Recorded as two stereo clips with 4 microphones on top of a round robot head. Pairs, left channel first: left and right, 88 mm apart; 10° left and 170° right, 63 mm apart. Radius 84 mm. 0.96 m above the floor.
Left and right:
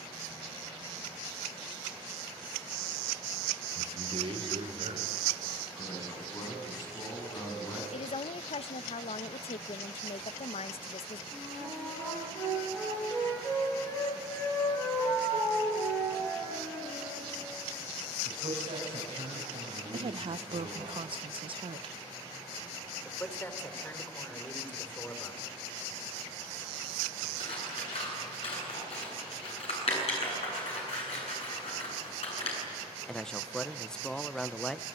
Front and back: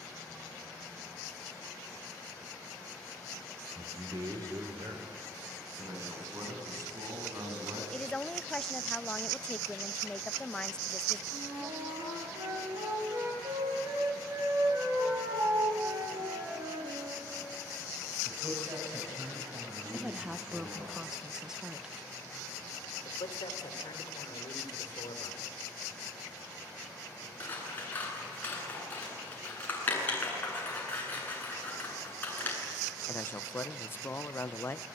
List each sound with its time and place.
3.8 s a man speaking: 135° right, 4 m; by 5.2 s 120° right, 4.5 m
5.8 s a man speaking: 150° left, 8.5 m
7.9 s a woman speaking: 85° left, 0.7 m
11.3 s a flute: 155° left, 9.5 m
18.2 s a man speaking: 125° right, 5.5 m
19.9 s a woman speaking: 90° right, 0.6 m
23.1 s a man speaking: 20° left, 4 m
27.4 s scissors: 75° left, 8.5 m
33.1 s a man speaking: 15° left, 0.8 m